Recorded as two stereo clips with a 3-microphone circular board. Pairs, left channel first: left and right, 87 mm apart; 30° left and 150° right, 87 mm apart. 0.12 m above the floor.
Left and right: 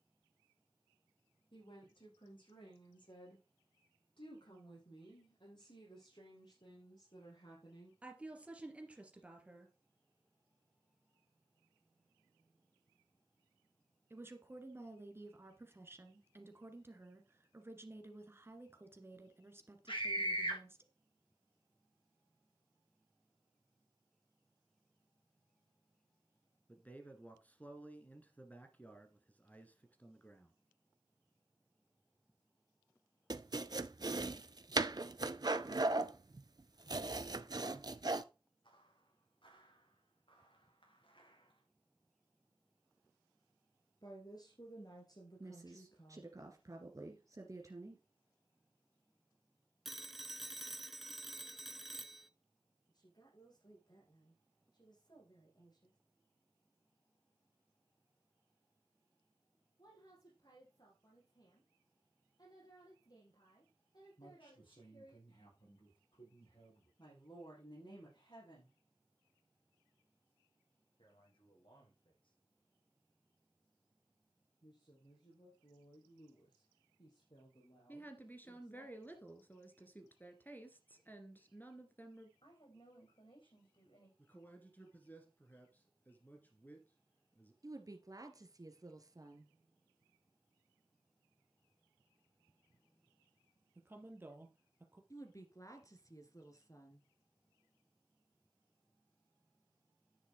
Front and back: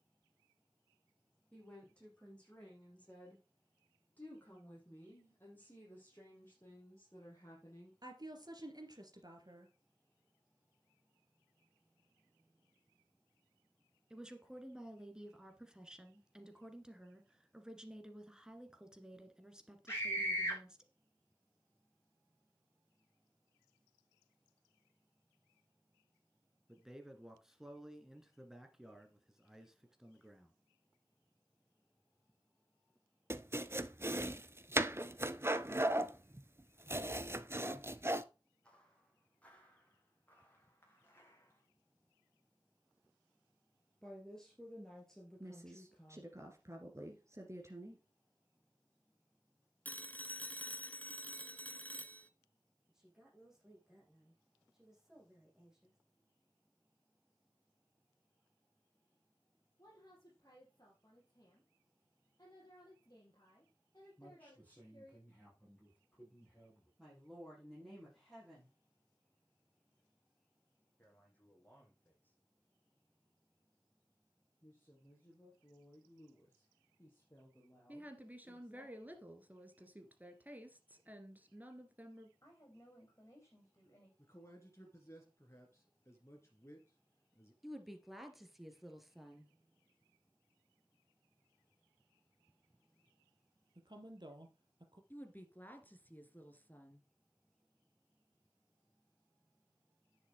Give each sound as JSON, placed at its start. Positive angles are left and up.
{"t": 1.5, "sound": "a woman speaking", "azimuth_deg": 105, "distance_m": 6.0}
{"t": 8.0, "sound": "a woman speaking", "azimuth_deg": -160, "distance_m": 2.5}
{"t": 14.1, "sound": "a woman speaking", "azimuth_deg": -80, "distance_m": 1.6}
{"t": 19.9, "sound": "a scream", "azimuth_deg": 90, "distance_m": 6.0}
{"t": 26.7, "sound": "a man speaking", "azimuth_deg": 130, "distance_m": 1.5}
{"t": 33.3, "sound": "chopping", "azimuth_deg": -100, "distance_m": 0.5}
{"t": 38.6, "sound": "footsteps", "azimuth_deg": 105, "distance_m": 5.0}
{"t": 44.0, "sound": "a woman speaking", "azimuth_deg": 110, "distance_m": 2.5}
{"t": 45.4, "sound": "a woman speaking", "azimuth_deg": -115, "distance_m": 1.7}
{"t": 49.9, "sound": "a phone ringing", "azimuth_deg": -5, "distance_m": 0.7}
{"t": 52.9, "sound": "a woman speaking", "azimuth_deg": 125, "distance_m": 5.5}
{"t": 59.8, "sound": "a woman speaking", "azimuth_deg": 70, "distance_m": 3.0}
{"t": 64.2, "sound": "a man speaking", "azimuth_deg": 100, "distance_m": 6.0}
{"t": 67.0, "sound": "a woman speaking", "azimuth_deg": 120, "distance_m": 6.0}
{"t": 71.0, "sound": "a man speaking", "azimuth_deg": 95, "distance_m": 5.5}
{"t": 74.6, "sound": "a woman speaking", "azimuth_deg": 85, "distance_m": 4.0}
{"t": 77.9, "sound": "a woman speaking", "azimuth_deg": 150, "distance_m": 1.6}
{"t": 82.4, "sound": "a woman speaking", "azimuth_deg": 80, "distance_m": 7.0}
{"t": 84.2, "sound": "a man speaking", "azimuth_deg": 40, "distance_m": 1.6}
{"t": 87.6, "sound": "a woman speaking", "azimuth_deg": -65, "distance_m": 1.7}
{"t": 93.8, "sound": "a woman speaking", "azimuth_deg": -150, "distance_m": 2.0}
{"t": 95.1, "sound": "a woman speaking", "azimuth_deg": 85, "distance_m": 1.6}